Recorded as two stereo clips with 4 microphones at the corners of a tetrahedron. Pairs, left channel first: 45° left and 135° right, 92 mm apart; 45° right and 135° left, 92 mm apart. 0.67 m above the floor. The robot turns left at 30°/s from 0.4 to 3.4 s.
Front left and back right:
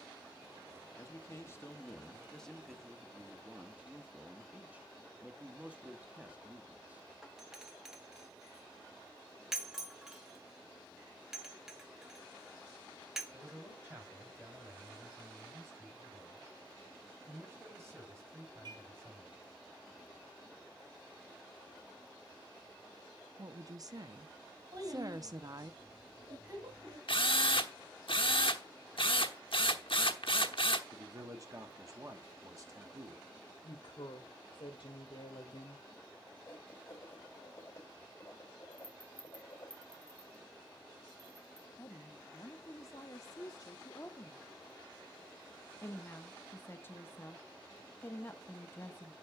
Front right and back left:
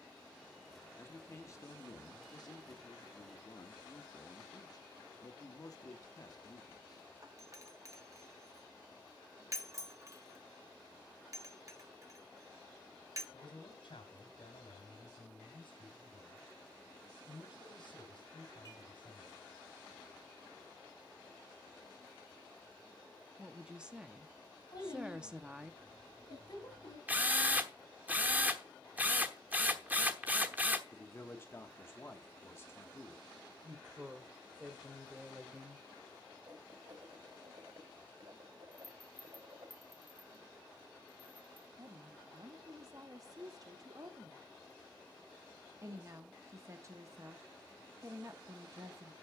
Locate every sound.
1.0 s a man speaking: 10° left, 1.0 m; by 7.0 s 65° right, 1.0 m
7.2 s a doorbell: 145° left, 1.3 m
13.3 s a man speaking: 70° right, 3.5 m
18.6 s dishes clattering: 95° right, 3.5 m
23.4 s a woman speaking: 150° right, 0.6 m
24.7 s a child speaking: 90° right, 2.5 m
27.1 s a drill: 65° left, 1.0 m
30.9 s a man speaking: 95° right, 1.5 m
33.6 s a woman speaking: 60° left, 1.1 m
36.5 s writing: 100° left, 3 m
38.7 s a rattle: 110° left, 1.6 m
41.8 s a woman speaking: 95° left, 1.1 m
45.8 s a woman speaking: 100° left, 0.9 m